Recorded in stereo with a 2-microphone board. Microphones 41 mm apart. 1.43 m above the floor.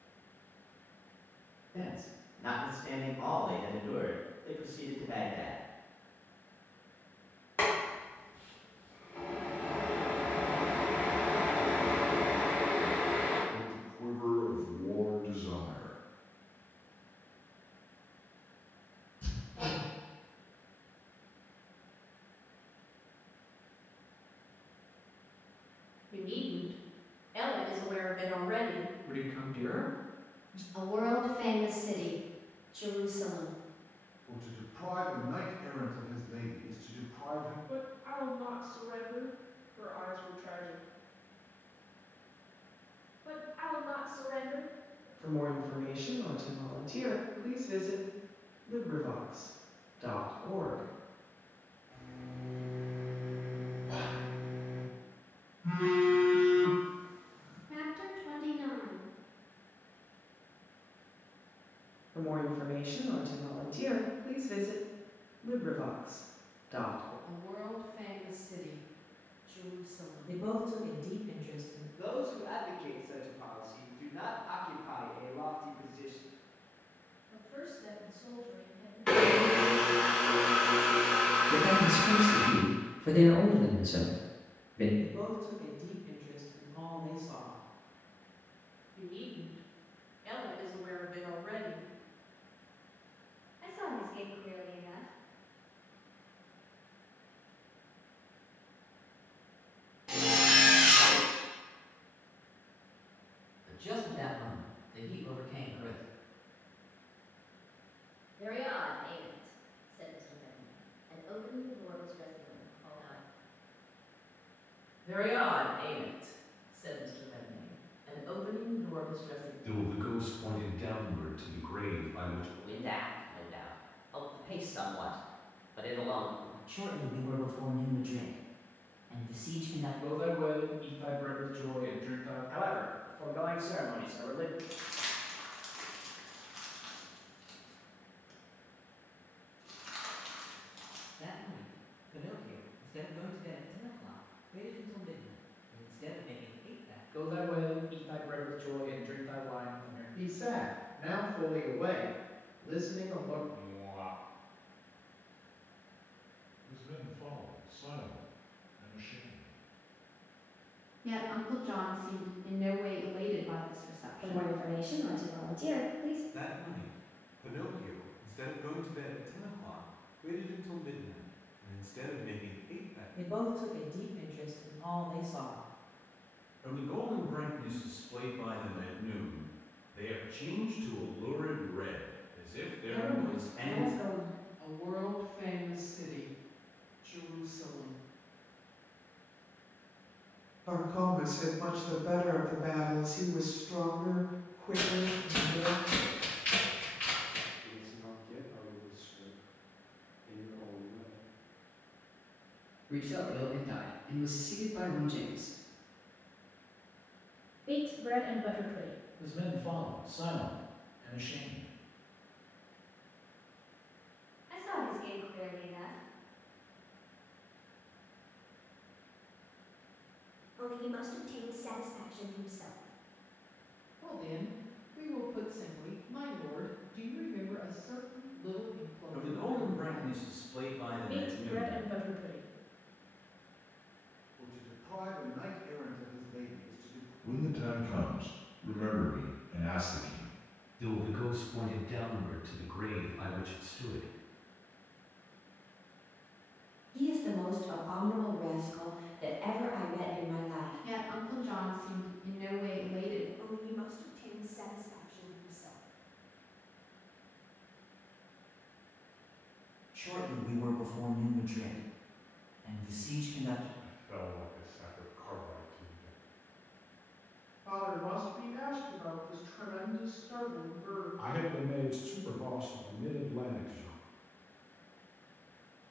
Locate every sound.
1.7 s a man speaking: 75° left (ahead or behind), 1.1 m
7.6 s boiling: 60° left (ahead or behind), 0.7 m
13.5 s a man speaking: 85° left, 0.8 m
19.2 s hammering: 40° left (ahead or behind), 0.7 m
26.1 s a woman speaking: 85° left, 1.4 m
29.1 s a man speaking: 20° left (ahead or behind), 0.6 m
30.7 s a woman speaking: 10° right (ahead or behind), 0.9 m
34.3 s a man speaking: 5° left (ahead or behind), 0.6 m
37.7 s a woman speaking: 65° right (ahead or behind), 0.7 m
43.2 s a woman speaking: 75° left (ahead or behind), 0.8 m
45.2 s a woman speaking: 15° right (ahead or behind), 0.9 m
51.9 s a microwave: 20° left (ahead or behind), 1.1 m
53.9 s whispering: 40° left (ahead or behind), 1.3 m
55.6 s a phone buzzing: 40° left (ahead or behind), 1.2 m
57.7 s a woman speaking: 25° right (ahead or behind), 0.6 m
62.1 s a woman speaking: 45° left (ahead or behind), 0.5 m
67.2 s a woman speaking: 40° right (ahead or behind), 0.7 m
70.3 s a woman speaking: 75° left (ahead or behind), 1.3 m
72.0 s a man speaking: 85° left, 0.8 m
77.3 s a woman speaking: 35° left (ahead or behind), 1.8 m
79.1 s a blender: 20° left (ahead or behind), 0.5 m
81.5 s a man speaking: 80° left, 1.2 m
85.0 s a woman speaking: 55° right (ahead or behind), 0.8 m
89.0 s a woman speaking: 25° left (ahead or behind), 1.2 m
93.6 s a woman speaking: 30° left (ahead or behind), 0.9 m
100.1 s a zipper: 15° right (ahead or behind), 0.6 m
103.7 s a man speaking: 35° left (ahead or behind), 1.8 m
108.4 s a woman speaking: 45° left (ahead or behind), 1.4 m
115.0 s a woman speaking: 35° left (ahead or behind), 1.8 m
119.6 s a man speaking: 30° left (ahead or behind), 1.2 m
122.6 s a man speaking: 45° left (ahead or behind), 0.6 m
126.7 s a man speaking: 50° right (ahead or behind), 0.5 m
130.0 s a man speaking: 40° left (ahead or behind), 1.9 m
132.5 s a man speaking: 75° left (ahead or behind), 1.2 m
134.6 s crumpling: 5° right (ahead or behind), 0.6 m
141.2 s a man speaking: 45° right (ahead or behind), 1.0 m
147.1 s a man speaking: 35° left (ahead or behind), 0.6 m
150.1 s a woman speaking: 70° left (ahead or behind), 1.3 m
153.5 s a man speaking: 40° right (ahead or behind), 0.8 m
156.7 s a man speaking: 40° left (ahead or behind), 1.9 m
161.0 s a woman speaking: 55° right (ahead or behind), 0.6 m
164.2 s a woman speaking: 45° right (ahead or behind), 0.6 m
166.3 s a man speaking: 60° left (ahead or behind), 0.5 m
173.2 s a woman speaking: 50° left (ahead or behind), 1.1 m
176.6 s a man speaking: 70° left (ahead or behind), 1.5 m
182.9 s a woman speaking: 30° right (ahead or behind), 0.9 m
184.6 s a woman speaking: 75° left (ahead or behind), 1.7 m
190.7 s a woman speaking: 10° left (ahead or behind), 1.1 m
194.7 s crumpling: 45° left (ahead or behind), 1.1 m
197.6 s a man speaking: 40° left (ahead or behind), 1.0 m
202.9 s a man speaking: 50° left (ahead or behind), 1.7 m
207.7 s a woman speaking: 55° right (ahead or behind), 0.6 m
209.2 s a man speaking: 75° left (ahead or behind), 1.2 m
214.5 s a woman speaking: 5° left (ahead or behind), 1.1 m
220.6 s a woman speaking: 10° right (ahead or behind), 0.7 m
224.0 s a woman speaking: 45° left (ahead or behind), 1.8 m
229.1 s a man speaking: 75° left (ahead or behind), 1.6 m
231.1 s a woman speaking: 15° left (ahead or behind), 0.6 m
234.4 s a man speaking: 15° right (ahead or behind), 0.6 m
237.2 s a man speaking: 55° left (ahead or behind), 1.0 m
240.8 s a man speaking: 70° left (ahead or behind), 1.7 m
246.9 s a woman speaking: 5° right (ahead or behind), 1.0 m
250.8 s a woman speaking: 40° left (ahead or behind), 1.9 m
253.4 s a woman speaking: 50° left (ahead or behind), 1.5 m
259.9 s a man speaking: 75° left (ahead or behind), 1.6 m
263.8 s a man speaking: 45° right (ahead or behind), 0.9 m
267.6 s a woman speaking: 40° left (ahead or behind), 1.8 m
271.2 s a man speaking: 15° right (ahead or behind), 0.6 m